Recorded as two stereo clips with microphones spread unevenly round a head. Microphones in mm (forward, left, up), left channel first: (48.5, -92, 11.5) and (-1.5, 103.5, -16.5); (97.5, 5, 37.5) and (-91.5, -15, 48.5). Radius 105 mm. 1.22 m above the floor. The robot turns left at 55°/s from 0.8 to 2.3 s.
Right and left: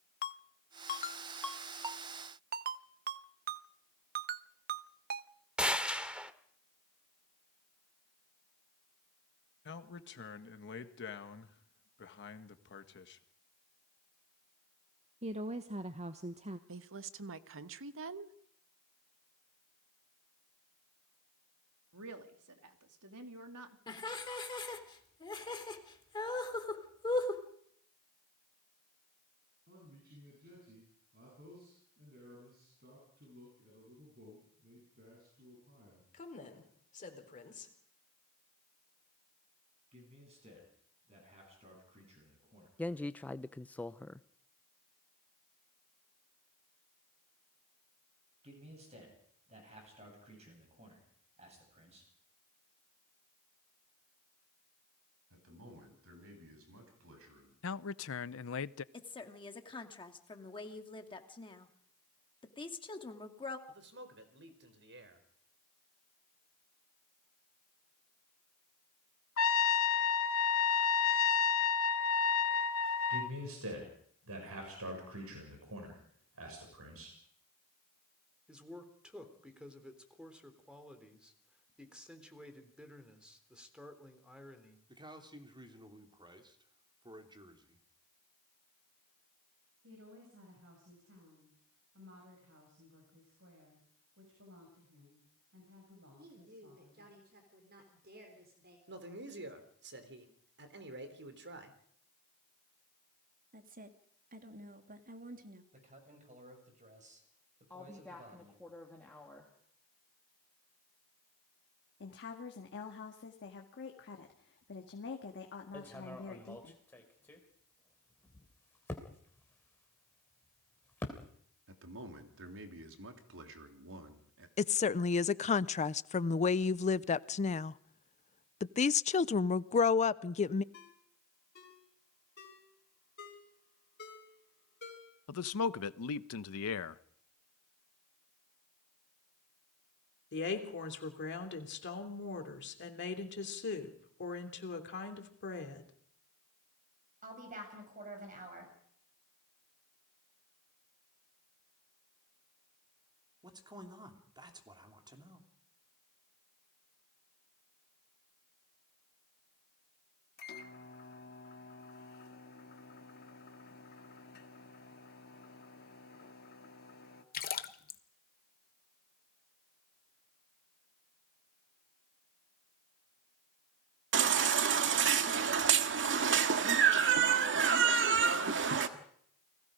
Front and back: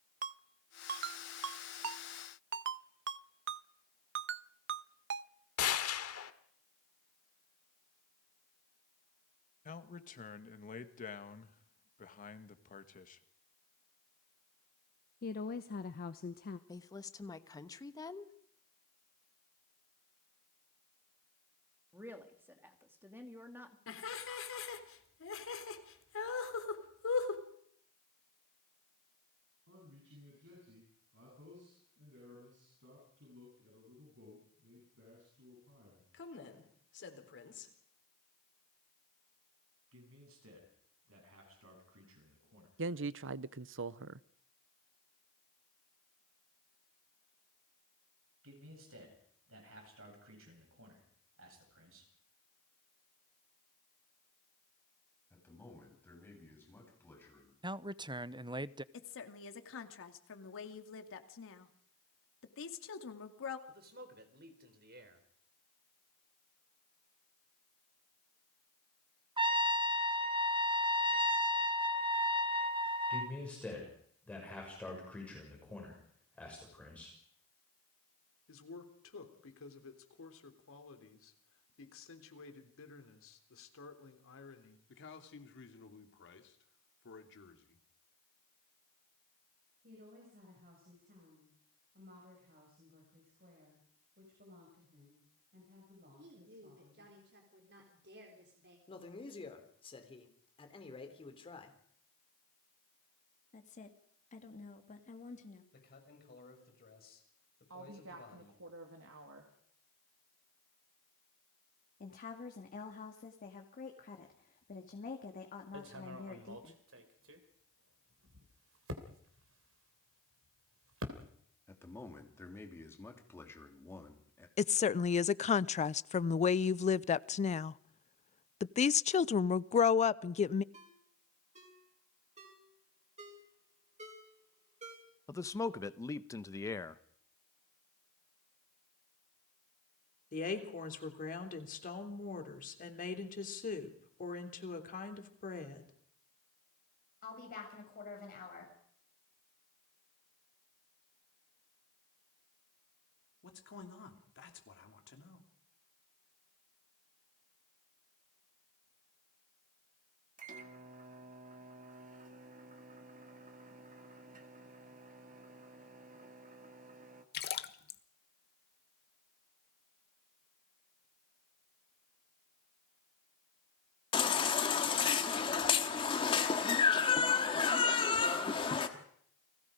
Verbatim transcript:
Count returned and laid down behind the partition. He had always had a house in town. Faithless to my country, then? Really, said Athos. To them, you are not. On reaching a jetty, Athos and Aramis stopped to look at a little boat made fast to a pile. Come then, said the prince. Give me instead that half-starved creature in the corner. Genji tried to console her. Give me instead that half-starved creature in the corner, asked the prince. At the moment, there may be as much pleasure in... Count returned and laid down... It certainly is a contrast from the way you've lived up to now. But these children were grown... The smoke of it leaped into the air. Give me instead that half-starved creature in the corner, asked the prince. His work took, because of its coarser qualities, the accentuated bitterness, the startling irony. The cow seems reasonably priced for a Jersey. He had always had a house in town, a moderate house in Berkeley Square, which belonged to him and had belonged to his father. He knew that Johnny Chuck would not dare disobey. Nothing easier, said he. At any rate, he would try. That's it. I don't know, but I want to know. The cut and color of the dress, the poise of the body. I'll be back in a quarter of an hour. In taverns and alehouses, they have great credit, but in Jamaica, they ought not to run near it deeply. Take two. At the moment, there may be as much pleasure in one. It certainly is a contrast from the way you've lived up to now. But these children will grow up and get... The smoke of it leaped into the air. The acorns were ground in stone mortars and made into soup or into a kind of bread. I'll be back in a quarter of an hour. What's going on? That's what I want to know.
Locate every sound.
0.2 s a ringtone: 125° right, 0.6 m; by 5.3 s 155° left, 0.6 m
5.6 s a gunshot: 15° left, 1.4 m
9.7 s a man speaking: 40° right, 1.9 m
15.2 s a woman speaking: 45° left, 1.0 m
16.7 s a woman speaking: 80° left, 1.2 m
21.9 s a woman speaking: 105° left, 2.5 m
23.9 s laughter: 5° right, 3.5 m
29.7 s a man speaking: 155° left, 9 m
36.1 s a woman speaking: 20° right, 4.5 m
39.9 s a man speaking: 170° left, 9.5 m
42.8 s a man speaking: 165° right, 0.7 m
48.4 s a man speaking: 165° left, 9.5 m
55.3 s a man speaking: 85° left, 9 m
57.6 s a man speaking: 105° right, 0.7 m
58.9 s a woman speaking: 10° right, 2.5 m
63.7 s a man speaking: 145° left, 4 m
69.4 s a trumpet: 110° right, 1.6 m
73.1 s a man speaking: 90° left, 6.5 m
78.5 s a man speaking: 15° left, 3.5 m
84.9 s a man speaking: 35° left, 3 m
89.8 s a woman speaking: 140° left, 7 m
96.2 s a woman speaking: 150° left, 4 m
98.9 s a man speaking: 70° left, 3.5 m
103.5 s a woman speaking: 60° left, 2.5 m
105.7 s a man speaking: 50° left, 6.5 m
107.7 s a woman speaking: 160° right, 2.5 m
112.0 s a woman speaking: 40° right, 2 m
115.7 s hammering: 155° right, 3 m
121.7 s a man speaking: 85° left, 3 m
124.6 s a woman speaking: 25° right, 0.6 m
130.7 s a ringtone: 120° right, 5 m
135.3 s a man speaking: 70° right, 0.8 m
140.3 s a woman speaking: 40° right, 3 m
147.2 s a woman speaking: 50° left, 7 m
153.4 s a man speaking: 35° left, 3 m
160.4 s a microwave: 125° right, 2 m
167.3 s a splash: 30° right, 1.3 m
174.1 s a baby crying: 75° left, 1.3 m